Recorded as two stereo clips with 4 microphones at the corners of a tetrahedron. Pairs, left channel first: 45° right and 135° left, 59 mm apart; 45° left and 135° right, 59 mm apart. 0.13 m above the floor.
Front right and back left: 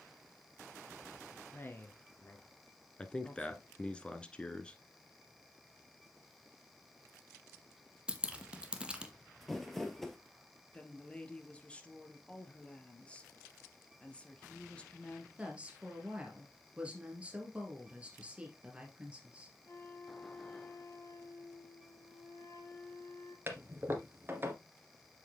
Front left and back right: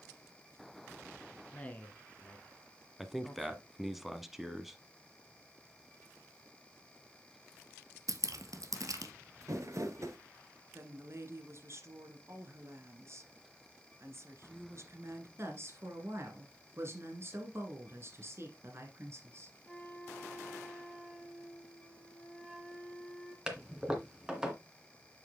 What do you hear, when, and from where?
1.5 s a man speaking: 15° right, 1.4 m
3.0 s a man speaking: 55° right, 1.0 m
8.1 s dripping: 155° right, 1.0 m
9.4 s crumpling: 130° right, 1.6 m
10.7 s a woman speaking: 110° right, 1.9 m
15.4 s a woman speaking: 160° right, 2.5 m
19.6 s a flute: 40° right, 3 m
23.5 s a toilet flushing: 155° left, 2 m